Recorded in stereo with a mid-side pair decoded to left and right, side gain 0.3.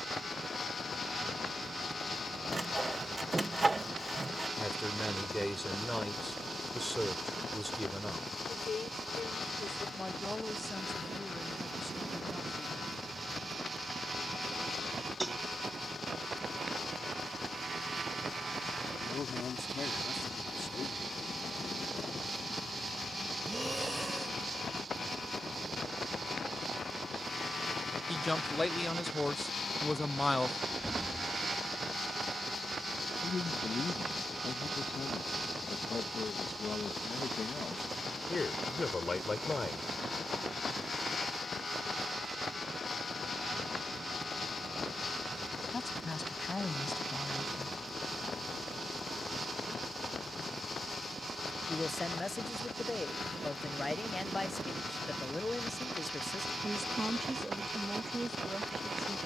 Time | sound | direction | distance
2.5 | sawing | 30° right | ?
4.6 | a man speaking | 10° right | ?
8.5 | a woman speaking | 55° left | ?
10.0 | a woman speaking | 30° left | ?
15.2 | a cowbell | 20° right | ?
19.0 | a man speaking | 60° left | ?
23.4 | breathing | 35° right | ?
28.1 | a man speaking | 20° left | ?
30.7 | a whoosh | 10° right | ?
33.2 | a man speaking | 55° left | ?
38.3 | a man speaking | 35° left | ?
45.7 | a woman speaking | 35° left | ?
51.7 | a man speaking | 30° left | ?
56.6 | a woman speaking | 35° right | ?